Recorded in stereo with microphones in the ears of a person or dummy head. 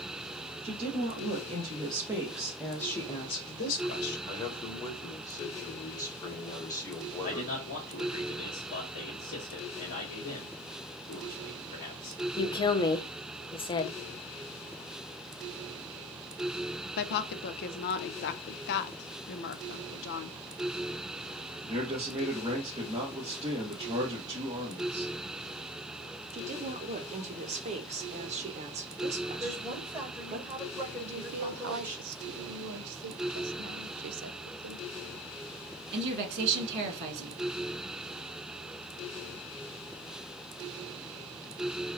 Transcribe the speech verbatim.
She did not look into his face as she asked this question. I have been witness to Louise bringing out a sealed letter. I did not want to agree to this, but they insisted, and I gave in. Foolishly, perhaps. You kill me, he said. My pocketbook is not exactly fat, remarked Uncle John. Their decimated ranks could not withstand the charge of two armies. She did not look into his face as she answered this question. There's one factor you haven't reckoned in your calculations. She said. And your vexation terrifies me.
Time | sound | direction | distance
0.6 | a woman speaking | 35° right (ahead or behind) | 1.6 m
4.3 | a man speaking | 15° left (ahead or behind) | 1.5 m
7.2 | a man speaking | 50° left (ahead or behind) | 1.5 m
12.4 | a woman speaking | 20° left (ahead or behind) | 0.6 m
17.0 | a woman speaking | 60° left (ahead or behind) | 0.6 m
21.6 | a man speaking | 20° right (ahead or behind) | 1.1 m
26.3 | a woman speaking | 40° right (ahead or behind) | 0.6 m
29.4 | a woman speaking | 10° right (ahead or behind) | 2.0 m
31.0 | a woman speaking | 85° right | 0.7 m
35.9 | a woman speaking | 50° right (ahead or behind) | 1.8 m